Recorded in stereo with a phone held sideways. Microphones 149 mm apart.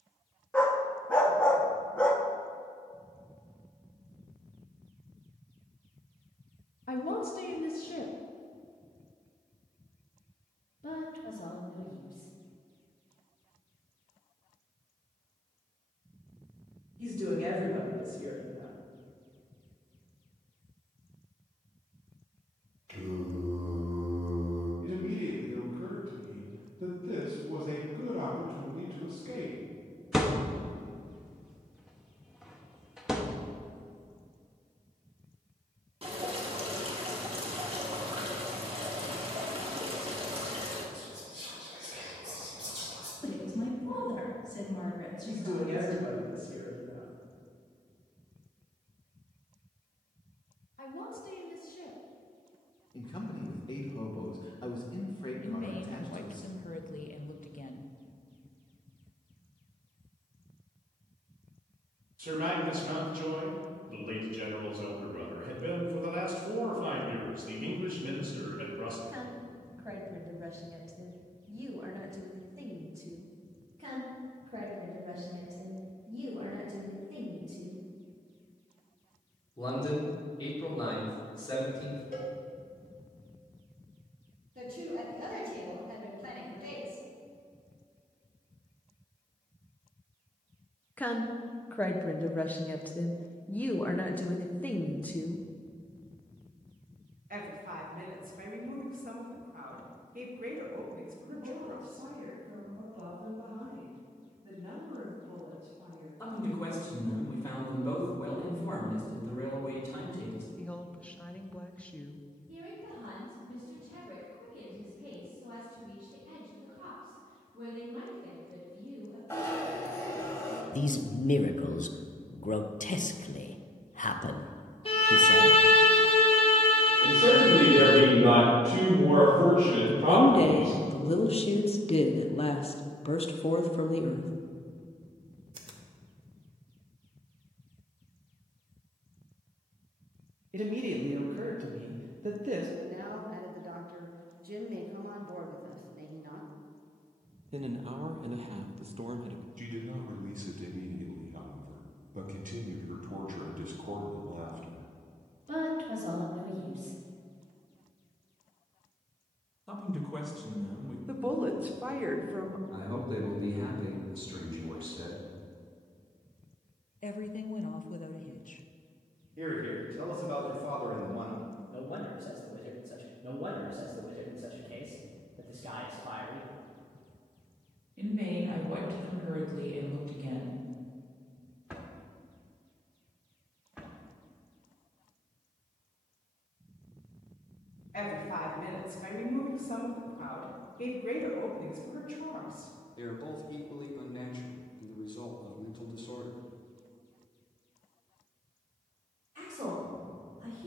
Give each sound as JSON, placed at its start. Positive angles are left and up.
{"t": 0.5, "sound": "a dog barking", "side_deg": 10, "distance_m": 0.8}
{"t": 6.9, "sound": "a woman speaking", "side_deg": 80, "distance_m": 0.7}
{"t": 10.8, "sound": "a woman speaking", "side_deg": 80, "distance_m": 1.2}
{"t": 17.0, "sound": "a woman speaking", "side_deg": -60, "distance_m": 3.0}
{"t": 22.9, "sound": "singing", "side_deg": -50, "distance_m": 2.0}
{"t": 24.8, "sound": "a man speaking", "side_deg": -65, "distance_m": 1.7}
{"t": 30.1, "sound": "a thud", "side_deg": -5, "distance_m": 0.8}
{"t": 36.0, "sound": "dripping", "side_deg": -40, "distance_m": 1.2}
{"t": 40.9, "sound": "whispering", "side_deg": -65, "distance_m": 1.9}
{"t": 43.2, "sound": "a woman speaking", "side_deg": 30, "distance_m": 2.5}
{"t": 45.2, "sound": "a woman speaking", "side_deg": -75, "distance_m": 2.5}
{"t": 50.8, "sound": "a woman speaking", "side_deg": 75, "distance_m": 1.5}
{"t": 52.9, "sound": "a man speaking", "side_deg": 30, "distance_m": 1.4}
{"t": 55.4, "sound": "a woman speaking", "side_deg": 60, "distance_m": 0.7}
{"t": 62.2, "sound": "a man speaking", "side_deg": -70, "distance_m": 1.9}
{"t": 69.1, "sound": "a woman speaking", "side_deg": -20, "distance_m": 1.3}
{"t": 73.8, "sound": "a woman speaking", "side_deg": -50, "distance_m": 1.5}
{"t": 79.6, "sound": "a man speaking", "side_deg": 30, "distance_m": 2.0}
{"t": 82.1, "sound": "a cowbell", "side_deg": -70, "distance_m": 2.5}
{"t": 84.5, "sound": "a woman speaking", "side_deg": -75, "distance_m": 2.5}
{"t": 91.0, "sound": "a woman speaking", "side_deg": 10, "distance_m": 0.6}
{"t": 97.3, "sound": "a woman speaking", "side_deg": -70, "distance_m": 1.2}
{"t": 101.3, "sound": "a woman speaking", "side_deg": -40, "distance_m": 2.0}
{"t": 106.2, "sound": "a man speaking", "side_deg": 15, "distance_m": 2.5}
{"t": 110.6, "sound": "a woman speaking", "side_deg": 10, "distance_m": 0.6}
{"t": 112.5, "sound": "a woman speaking", "side_deg": -85, "distance_m": 3.0}
{"t": 119.3, "sound": "a zipper", "side_deg": 15, "distance_m": 1.3}
{"t": 120.7, "sound": "a man speaking", "side_deg": 60, "distance_m": 0.5}
{"t": 124.8, "sound": "a violin", "side_deg": 40, "distance_m": 0.8}
{"t": 127.0, "sound": "a man speaking", "side_deg": -55, "distance_m": 2.0}
{"t": 129.9, "sound": "a woman speaking", "side_deg": 45, "distance_m": 0.6}
{"t": 135.6, "sound": "a finger snap", "side_deg": -35, "distance_m": 0.8}
{"t": 140.5, "sound": "a man speaking", "side_deg": -60, "distance_m": 0.6}
{"t": 142.8, "sound": "a man speaking", "side_deg": -85, "distance_m": 1.0}
{"t": 147.5, "sound": "a man speaking", "side_deg": -45, "distance_m": 0.6}
{"t": 149.6, "sound": "a man speaking", "side_deg": -60, "distance_m": 1.1}
{"t": 155.5, "sound": "a woman speaking", "side_deg": -55, "distance_m": 1.8}
{"t": 159.7, "sound": "a man speaking", "side_deg": 0, "distance_m": 1.5}
{"t": 161.1, "sound": "a woman speaking", "side_deg": -10, "distance_m": 0.9}
{"t": 162.7, "sound": "a man speaking", "side_deg": -30, "distance_m": 1.9}
{"t": 167.0, "sound": "a woman speaking", "side_deg": 60, "distance_m": 0.5}
{"t": 169.4, "sound": "a man speaking", "side_deg": -75, "distance_m": 2.5}
{"t": 171.7, "sound": "a man speaking", "side_deg": 70, "distance_m": 1.2}
{"t": 173.2, "sound": "a man speaking", "side_deg": -45, "distance_m": 1.0}
{"t": 178.0, "sound": "a woman speaking", "side_deg": -70, "distance_m": 2.0}
{"t": 181.7, "sound": "a drawer", "side_deg": -10, "distance_m": 1.1}
{"t": 187.9, "sound": "a woman speaking", "side_deg": 70, "distance_m": 1.5}
{"t": 193.0, "sound": "a man speaking", "side_deg": 30, "distance_m": 1.2}
{"t": 199.3, "sound": "a woman speaking", "side_deg": -55, "distance_m": 2.5}